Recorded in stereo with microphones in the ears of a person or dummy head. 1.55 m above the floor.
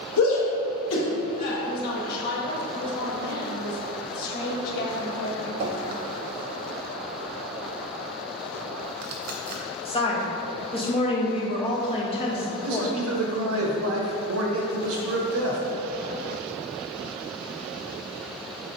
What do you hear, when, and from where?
0.2 s a shout: 70° left (ahead or behind), 1.0 m; by 1.5 s 85° left, 2.5 m
1.6 s a woman speaking: 55° left (ahead or behind), 1.0 m
5.6 s dripping: 50° right (ahead or behind), 0.7 m
9.8 s a woman speaking: 25° left (ahead or behind), 0.7 m
12.6 s a man speaking: 80° right, 1.0 m